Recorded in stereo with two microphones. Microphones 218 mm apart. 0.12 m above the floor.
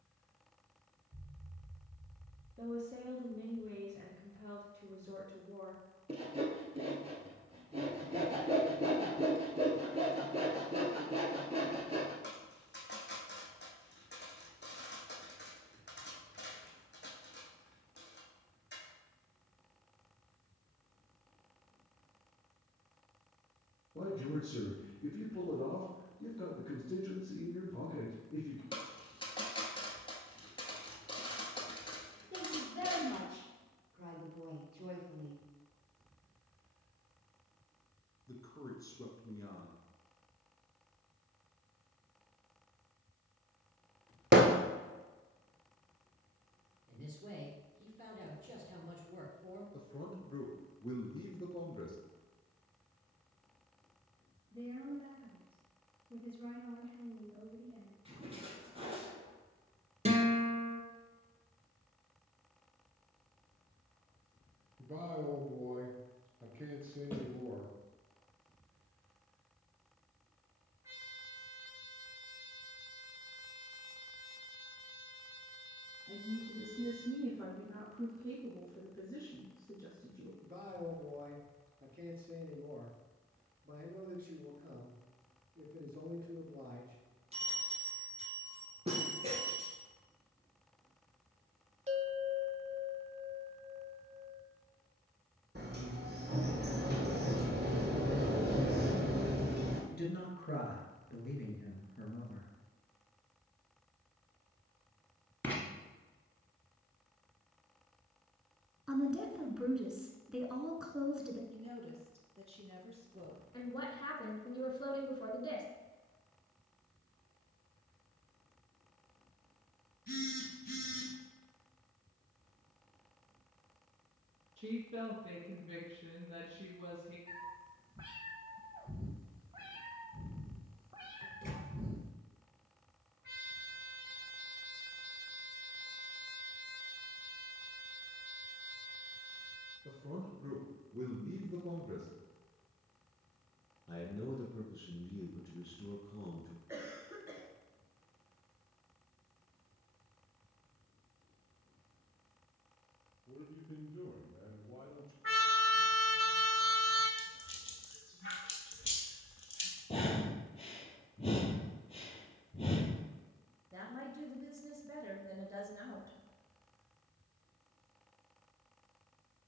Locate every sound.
1.1 s an explosion: 40° right (ahead or behind), 1.9 m
2.6 s a woman speaking: 35° right (ahead or behind), 1.6 m
6.1 s sawing: 25° right (ahead or behind), 1.3 m
12.2 s a dropped coin: 50° left (ahead or behind), 1.8 m
23.9 s a man speaking: 25° left (ahead or behind), 2.5 m
28.7 s a dropped coin: 25° left (ahead or behind), 1.1 m
32.3 s a woman speaking: 50° right (ahead or behind), 2.5 m
38.3 s a man speaking: 15° left (ahead or behind), 1.3 m
44.3 s hammering: 55° right (ahead or behind), 1.0 m
46.9 s a man speaking: 40° right (ahead or behind), 2 m
49.7 s a man speaking: 20° left (ahead or behind), 1.5 m
54.5 s a woman speaking: 25° right (ahead or behind), 1.7 m
58.0 s a splash: 25° right (ahead or behind), 1.3 m
60.0 s a guitar: 30° right (ahead or behind), 1.4 m
64.8 s a man speaking: 10° right (ahead or behind), 2.5 m
67.1 s a thud: 10° left (ahead or behind), 1.6 m
70.8 s a trumpet: 15° right (ahead or behind), 2 m
76.1 s a woman speaking: 15° left (ahead or behind), 1.5 m
80.4 s a man speaking: 45° right (ahead or behind), 1.9 m
87.3 s a bell: 30° right (ahead or behind), 2 m
91.9 s a bell: 30° right (ahead or behind), 0.5 m
95.5 s a sliding door: 50° right (ahead or behind), 1.4 m
99.9 s a man speaking: 45° left (ahead or behind), 1.8 m
105.4 s writing: 10° left (ahead or behind), 1.4 m
108.9 s a woman speaking: 5° right (ahead or behind), 1.0 m
111.5 s a woman speaking: 30° right (ahead or behind), 1.7 m
113.5 s a woman speaking: 20° left (ahead or behind), 1.1 m
120.1 s a phone buzzing: 40° left (ahead or behind), 2.0 m
124.6 s a woman speaking: 30° right (ahead or behind), 1.4 m
127.3 s a cat meowing: 25° right (ahead or behind), 1.0 m
131.2 s a microwave: 40° left (ahead or behind), 1.2 m
133.2 s a trumpet: 50° right (ahead or behind), 2.5 m
139.8 s a man speaking: 30° right (ahead or behind), 1.6 m
143.9 s a man speaking: 15° left (ahead or behind), 1.1 m
146.7 s a cough: 10° right (ahead or behind), 1.3 m
153.3 s a man speaking: 20° left (ahead or behind), 1.9 m
155.2 s a trumpet: 70° right (ahead or behind), 1.6 m
157.2 s a rattle: 65° left (ahead or behind), 1.3 m
159.9 s breathing: 25° left (ahead or behind), 0.6 m
163.7 s a woman speaking: 15° right (ahead or behind), 1.5 m